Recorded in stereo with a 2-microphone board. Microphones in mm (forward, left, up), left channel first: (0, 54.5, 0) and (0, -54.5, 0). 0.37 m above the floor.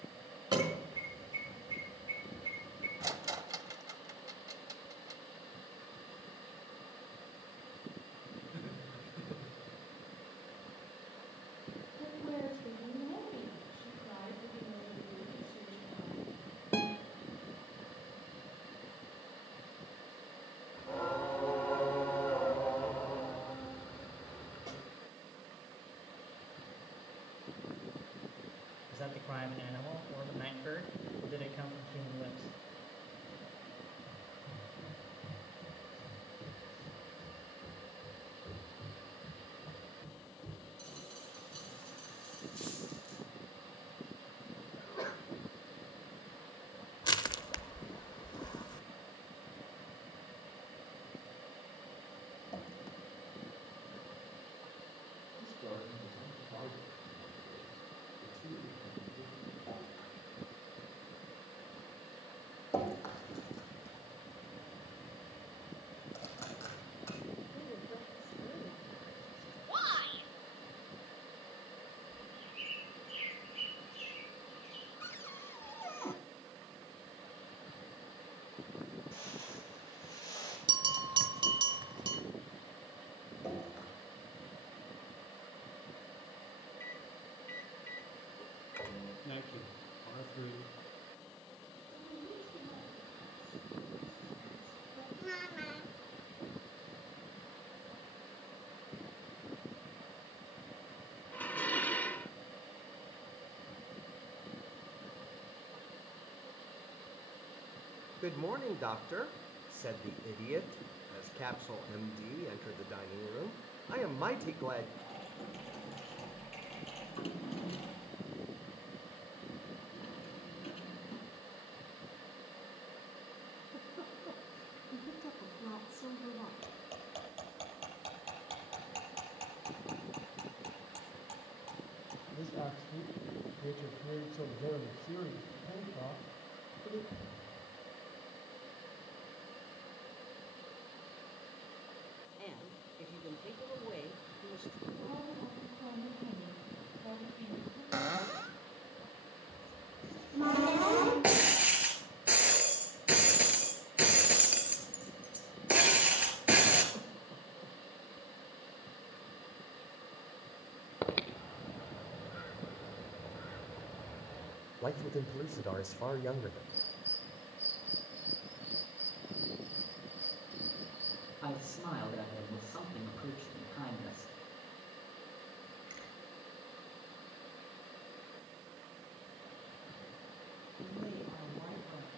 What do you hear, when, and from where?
0.5 s an alarm: 40° right (ahead or behind), 6 m
3.0 s a rattle: 35° right (ahead or behind), 0.6 m
8.5 s laughter: 20° right (ahead or behind), 3.5 m
12.0 s a woman speaking: 20° left (ahead or behind), 9 m
16.7 s a guitar: 20° left (ahead or behind), 1.5 m
20.8 s singing: 20° left (ahead or behind), 1.2 m
24.7 s a snare drum: 40° right (ahead or behind), 8 m
28.9 s a man speaking: 5° right (ahead or behind), 1.7 m
34.1 s running footsteps: 30° right (ahead or behind), 5.5 m; by 40.6 s 15° left (ahead or behind), 13.5 m
40.8 s a dropped coin: 10° left (ahead or behind), 8 m
44.8 s a sneeze: 35° left (ahead or behind), 1.0 m
47.0 s crushing: 40° left (ahead or behind), 0.6 m
52.5 s dripping: 45° left (ahead or behind), 1.2 m
55.4 s a man speaking: 35° right (ahead or behind), 7 m
59.7 s dripping: centre (ahead or behind), 8 m
62.7 s dripping: 25° left (ahead or behind), 4 m
67.5 s a woman speaking: 30° left (ahead or behind), 1.2 m
69.7 s a shout: 50° right (ahead or behind), 1.3 m
72.1 s a bird: 75° right (ahead or behind), 5.5 m
75.0 s a cupboard door: 20° left (ahead or behind), 1.0 m
79.1 s footsteps: 20° left (ahead or behind), 8 m; by 80.6 s 30° left (ahead or behind), 7.5 m
80.7 s a bell: 45° right (ahead or behind), 1.3 m
83.4 s dripping: 5° right (ahead or behind), 7.5 m
86.8 s a microwave: 20° left (ahead or behind), 0.9 m
89.2 s a man speaking: 70° left (ahead or behind), 2.5 m
91.9 s a woman speaking: 15° right (ahead or behind), 7 m
95.2 s a child speaking: 5° left (ahead or behind), 0.9 m
101.3 s dishes clattering: 15° left (ahead or behind), 0.5 m
108.2 s a man speaking: 20° right (ahead or behind), 0.8 m
115.0 s typing on a keyboard: centre (ahead or behind), 8.5 m
117.0 s a drawer: 70° left (ahead or behind), 2 m
123.6 s a giggle: 20° right (ahead or behind), 7 m
124.9 s a woman speaking: 25° left (ahead or behind), 3 m
126.6 s cutlery clinking: 65° right (ahead or behind), 5.5 m
132.3 s a man speaking: 45° left (ahead or behind), 1.8 m
137.1 s an explosion: 10° right (ahead or behind), 6.5 m
142.4 s a woman speaking: 10° left (ahead or behind), 0.8 m
144.9 s a woman speaking: 65° right (ahead or behind), 3 m
147.9 s a cupboard door: 25° right (ahead or behind), 0.7 m
149.5 s a cupboard door: 65° right (ahead or behind), 9 m
151.2 s breaking glass: 15° right (ahead or behind), 2.5 m
156.9 s a cough: 40° right (ahead or behind), 1.0 m
161.0 s breathing: 20° left (ahead or behind), 0.8 m
164.8 s a man speaking: 25° left (ahead or behind), 0.9 m
166.7 s a bird: 20° right (ahead or behind), 3 m
171.4 s a man speaking: 15° left (ahead or behind), 3.5 m
175.9 s a finger snap: 45° right (ahead or behind), 7.5 m
180.8 s a woman speaking: 40° right (ahead or behind), 4 m